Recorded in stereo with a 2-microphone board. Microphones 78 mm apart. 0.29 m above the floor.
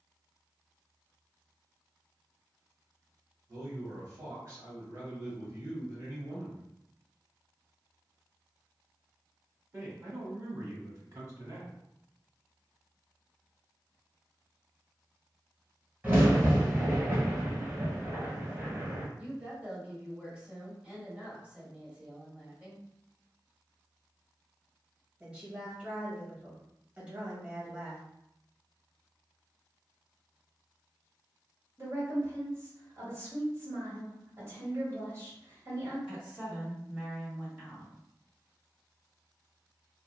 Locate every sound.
3.5 s a man speaking: 45° right (ahead or behind), 1.4 m
9.7 s a man speaking: 45° right (ahead or behind), 1.8 m
16.0 s a crack: 30° right (ahead or behind), 1.3 m
19.2 s a woman speaking: 15° right (ahead or behind), 1.6 m
25.2 s a woman speaking: 15° right (ahead or behind), 1.3 m
31.8 s a woman speaking: 35° right (ahead or behind), 1.6 m
36.1 s a woman speaking: 15° right (ahead or behind), 1.5 m